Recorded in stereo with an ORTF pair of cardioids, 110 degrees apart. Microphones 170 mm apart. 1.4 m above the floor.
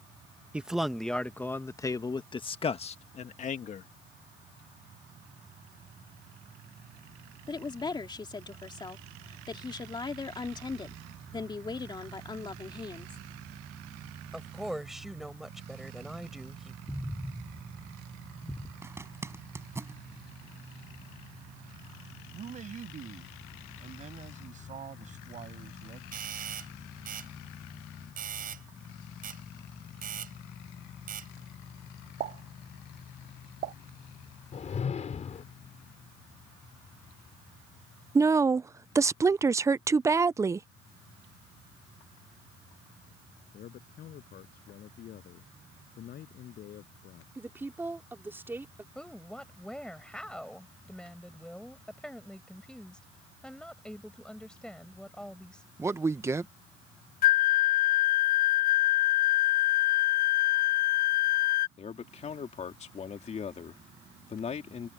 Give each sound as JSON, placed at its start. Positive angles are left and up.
{"t": 0.5, "sound": "a man speaking", "azimuth_deg": -5}
{"t": 7.5, "sound": "a woman speaking", "azimuth_deg": 25}
{"t": 14.3, "sound": "a woman speaking", "azimuth_deg": 0}
{"t": 16.9, "sound": "an explosion", "azimuth_deg": 0}
{"t": 18.8, "sound": "a zipper", "azimuth_deg": -15}
{"t": 22.3, "sound": "a man speaking", "azimuth_deg": -45}
{"t": 26.1, "sound": "a doorbell", "azimuth_deg": -55}
{"t": 32.2, "sound": "a pop", "azimuth_deg": -60}
{"t": 34.5, "sound": "a whoosh", "azimuth_deg": 40}
{"t": 38.1, "sound": "a woman speaking", "azimuth_deg": -15}
{"t": 43.5, "sound": "a man speaking", "azimuth_deg": 60}
{"t": 47.4, "sound": "a woman speaking", "azimuth_deg": -10}
{"t": 49.0, "sound": "a woman speaking", "azimuth_deg": 5}
{"t": 55.8, "sound": "a man speaking", "azimuth_deg": -15}
{"t": 57.2, "sound": "a flute", "azimuth_deg": 60}
{"t": 61.8, "sound": "a man speaking", "azimuth_deg": 40}